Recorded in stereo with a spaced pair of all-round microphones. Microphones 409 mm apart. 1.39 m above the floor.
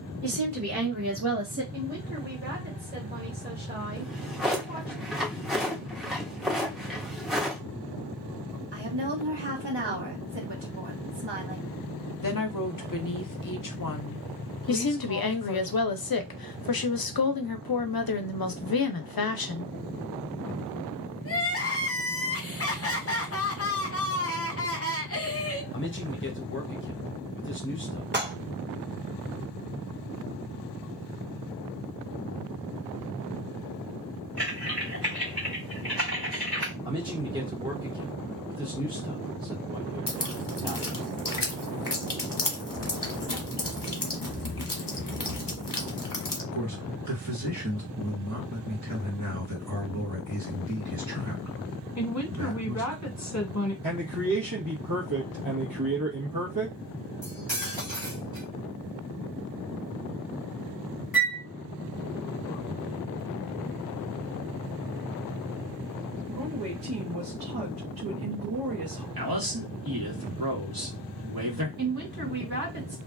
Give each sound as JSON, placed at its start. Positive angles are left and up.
{"t": 0.2, "sound": "a woman speaking", "side_deg": -45, "distance_m": 1.6}
{"t": 1.7, "sound": "a woman speaking", "side_deg": -25, "distance_m": 1.1}
{"t": 4.0, "sound": "a drawer", "side_deg": 0, "distance_m": 0.7}
{"t": 8.7, "sound": "a woman speaking", "side_deg": -80, "distance_m": 1.1}
{"t": 12.2, "sound": "a woman speaking", "side_deg": 50, "distance_m": 0.6}
{"t": 14.7, "sound": "a woman speaking", "side_deg": 60, "distance_m": 0.5}
{"t": 21.2, "sound": "crying", "side_deg": 35, "distance_m": 0.5}
{"t": 25.7, "sound": "a man speaking", "side_deg": 30, "distance_m": 0.8}
{"t": 28.1, "sound": "dishes clattering", "side_deg": -25, "distance_m": 0.7}
{"t": 34.4, "sound": "typing on a keyboard", "side_deg": -60, "distance_m": 1.4}
{"t": 36.9, "sound": "a man speaking", "side_deg": -10, "distance_m": 0.9}
{"t": 40.1, "sound": "dripping", "side_deg": 55, "distance_m": 0.8}
{"t": 46.5, "sound": "a man speaking", "side_deg": -45, "distance_m": 1.7}
{"t": 52.0, "sound": "a woman speaking", "side_deg": 40, "distance_m": 0.9}
{"t": 53.8, "sound": "a man speaking", "side_deg": -55, "distance_m": 1.0}
{"t": 57.2, "sound": "cutlery clinking", "side_deg": -60, "distance_m": 1.3}
{"t": 61.1, "sound": "a flute", "side_deg": 55, "distance_m": 0.6}
{"t": 66.3, "sound": "a woman speaking", "side_deg": -65, "distance_m": 0.9}
{"t": 69.2, "sound": "a man speaking", "side_deg": -60, "distance_m": 1.3}
{"t": 71.8, "sound": "a woman speaking", "side_deg": -50, "distance_m": 1.7}